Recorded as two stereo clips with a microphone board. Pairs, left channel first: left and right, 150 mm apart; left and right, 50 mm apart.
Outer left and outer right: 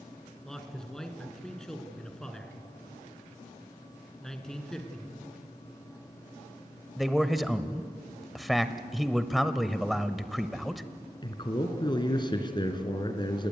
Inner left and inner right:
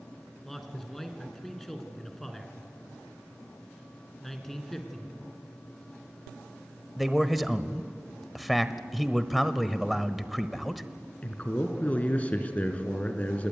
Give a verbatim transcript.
Lost his wife and three children in a fire. nineteen fifty. They were his own, a fact he would probably have allowed to creep out. In colloquial usage, therefore, there is a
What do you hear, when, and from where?
0.4 s a man speaking: 5° left (ahead or behind), 3 m
7.0 s a man speaking: centre (ahead or behind), 1.0 m
11.2 s a man speaking: 30° left (ahead or behind), 3 m